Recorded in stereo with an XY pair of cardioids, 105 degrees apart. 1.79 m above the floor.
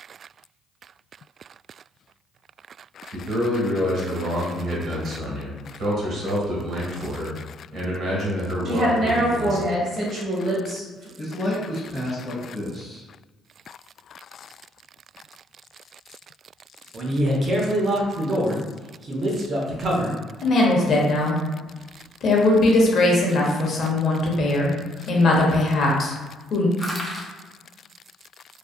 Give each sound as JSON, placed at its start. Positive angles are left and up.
{"t": 3.1, "sound": "a man speaking", "azimuth_deg": -60, "distance_m": 1.1}
{"t": 8.7, "sound": "a woman speaking", "azimuth_deg": -50, "distance_m": 1.1}
{"t": 11.2, "sound": "a man speaking", "azimuth_deg": 25, "distance_m": 1.2}
{"t": 16.9, "sound": "a man speaking", "azimuth_deg": -45, "distance_m": 0.5}
{"t": 20.4, "sound": "a woman speaking", "azimuth_deg": 50, "distance_m": 0.8}
{"t": 26.8, "sound": "crushing", "azimuth_deg": 0, "distance_m": 0.7}